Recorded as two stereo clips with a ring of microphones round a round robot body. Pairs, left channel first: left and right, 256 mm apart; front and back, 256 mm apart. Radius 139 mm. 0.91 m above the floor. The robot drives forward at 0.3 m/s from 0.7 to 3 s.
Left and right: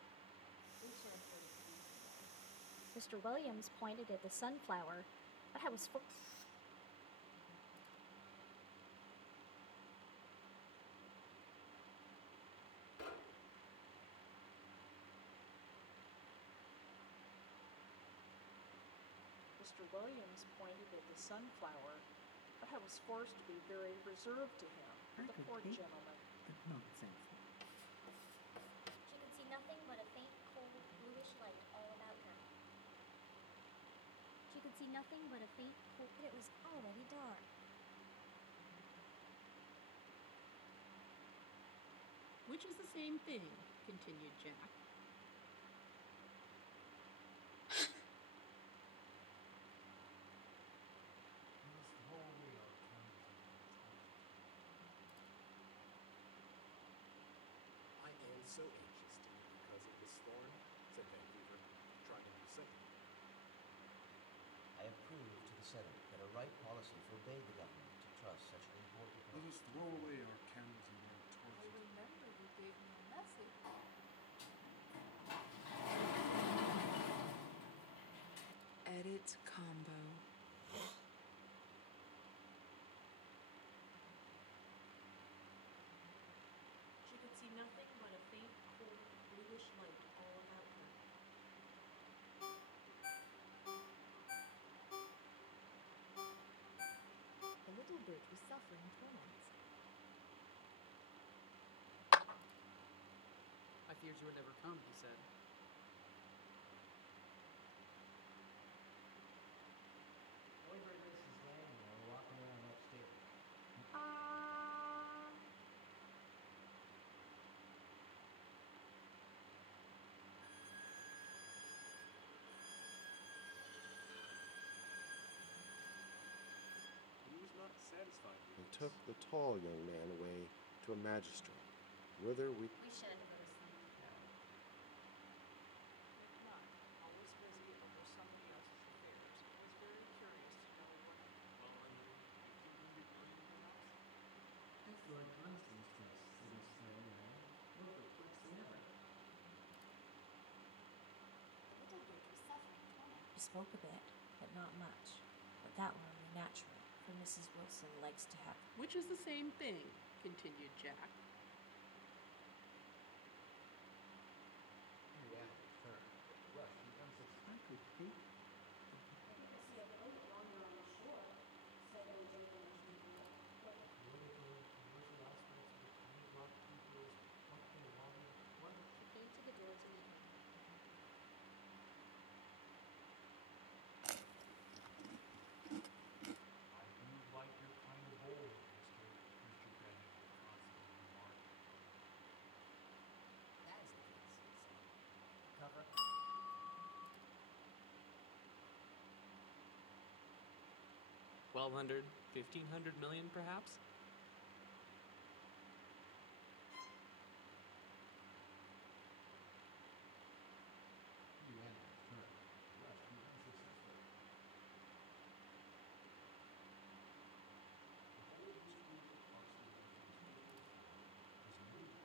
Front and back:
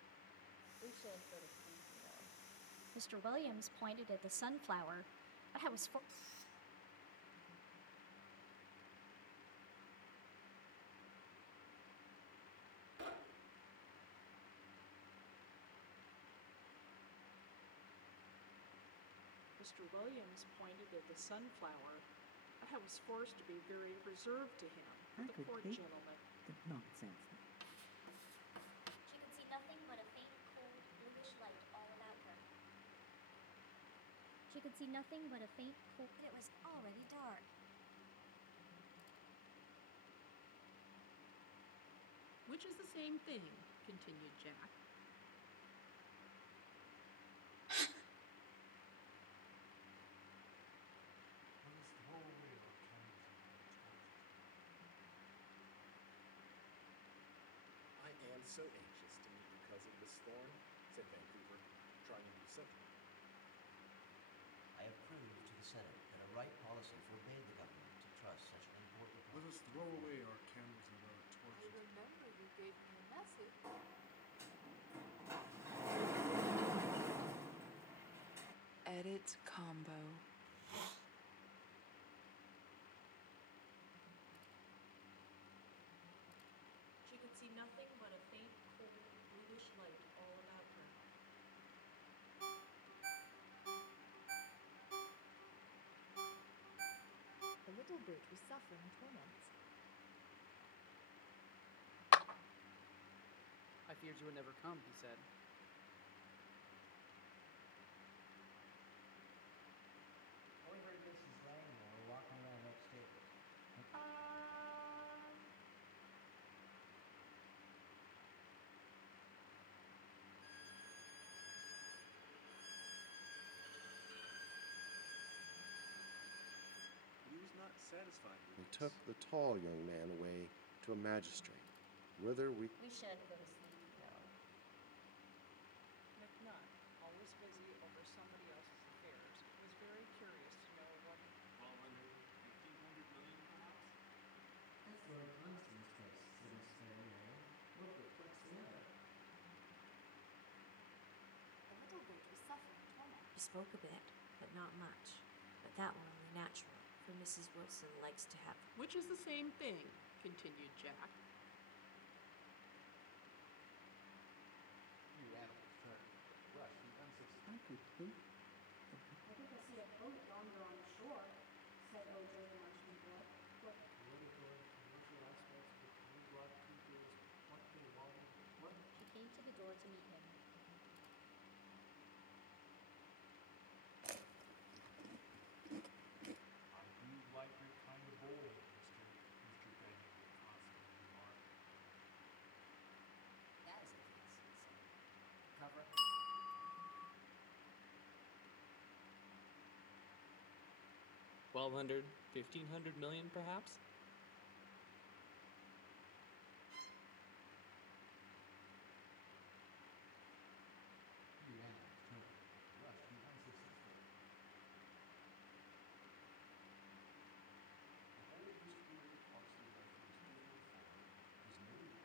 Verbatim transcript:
Mister Williams pointed at the sunflower, but I was for- Mister Williams pointed at the sunflower, but I was forced to be very reserved to him. I the could poor keep gentleman. The nonsense. She could see nothing but a faint, cold, bluish light all about her. She could see nothing but a faint, cold... But it was already dark. Which is the same thing, continued Jack. I am so anxious to meet you, cousin Miss Thorne, said Vancouver, trying to do something. I approve to the Senate that a right policy forbade the government to trust such an important... Let us throw away our candles and our torches. I remember you gave me a message. Edit combo. She could see nothing but a faint, cold, bluish light all about her. The little brute was suffering torments. I feared you would never come, he said. Whoever this is laying, we're walking around upstairs. Not satisfied with they took the tall young man away to a magistrate, whither we... We should go to sleep now. McNutt, always busy over somebody else's affairs, was very curious to know what... Well, I know, fifteen hundred million dollars. That's Lord Constance test, said Miss Thorne. What perplexing matter? The little bit was suffering. He spoke a bit, but not much. But that was only natural. For Missus Wilson likes to have... Which is the same thing, continued Jack. I could think... I think I see a boat longer on the shore, said Lord George. What? She came to the door to meet him. Twelve hundred, fifteen hundred million, perhaps?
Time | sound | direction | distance
0.8 | a woman speaking | 80° left | 2 m
3.0 | a woman speaking | 175° left | 0.9 m
6.1 | a squeak | 175° left | 8 m
13.0 | knocking | 135° left | 1.6 m
19.6 | a woman speaking | 170° left | 2 m
25.2 | a man speaking | 100° left | 1.3 m
27.6 | writing | 150° left | 1.5 m
29.1 | a woman speaking | 175° right | 5.5 m
34.5 | a woman speaking | 135° left | 0.7 m
36.2 | a woman speaking | 160° right | 1.0 m
42.5 | a woman speaking | 25° left | 1.2 m
47.7 | a gasp | 165° left | 2 m
51.6 | a man speaking | 175° right | 5 m
58.0 | a man speaking | 135° left | 3 m
64.7 | a man speaking | straight behind | 4 m
69.3 | a man speaking | 40° left | 1.4 m
71.5 | a woman speaking | 170° right | 3 m
73.6 | a sliding door | 100° left | 0.7 m
78.8 | a woman speaking | 95° left | 0.6 m
80.5 | a hiss | 160° right | 0.6 m
87.1 | a woman speaking | 155° right | 4.5 m
92.4 | a ringtone | 135° left | 0.6 m
97.7 | a woman speaking | 55° left | 0.8 m
102.1 | a clap | 45° left | 0.9 m
103.8 | a man speaking | 85° left | 1.0 m
110.6 | a man speaking | 150° right | 5.5 m
113.9 | a trumpet | 140° right | 1.8 m
120.4 | a violin | 145° right | 7.5 m
127.2 | a man speaking | 155° left | 1.7 m
128.6 | a man speaking | 140° left | 0.6 m
132.8 | a woman speaking | 115° left | 4 m
136.2 | a woman speaking | 135° left | 3 m
141.6 | a man speaking | 150° left | 8 m
144.8 | a man speaking | 150° right | 9.5 m
151.7 | a woman speaking | 160° left | 5 m
153.4 | a woman speaking | 160° right | 1.3 m
158.8 | a woman speaking | 35° left | 1.3 m
165.1 | a man speaking | 170° left | 4.5 m
167.5 | a man speaking | 110° left | 1.7 m
169.3 | a woman speaking | 140° left | 7.5 m
173.8 | a man speaking | 165° left | 8 m
178.9 | a woman speaking | 135° left | 2.5 m
184.0 | chewing | 120° right | 0.6 m
186.7 | a man speaking | 175° left | 7.5 m
193.7 | a man speaking | 170° left | 5.5 m
195.9 | a bell | 90° left | 1.1 m
201.5 | a man speaking | 70° left | 0.9 m
206.7 | a violin | 140° left | 2 m
211.4 | a man speaking | 150° right | 6 m
218.2 | a man speaking | 130° left | 6 m